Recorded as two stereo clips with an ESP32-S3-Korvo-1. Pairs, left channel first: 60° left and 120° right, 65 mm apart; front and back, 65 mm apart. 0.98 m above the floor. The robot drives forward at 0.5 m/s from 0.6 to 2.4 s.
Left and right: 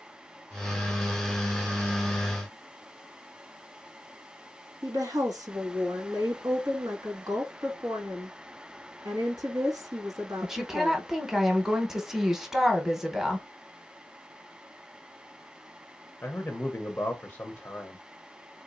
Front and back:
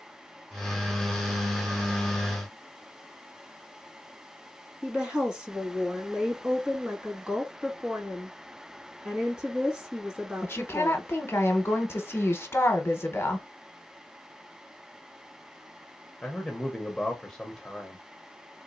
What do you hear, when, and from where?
4.8 s a woman speaking: 110° right, 1.8 m
10.4 s a woman speaking: 40° right, 0.9 m
16.2 s a man speaking: 80° left, 0.7 m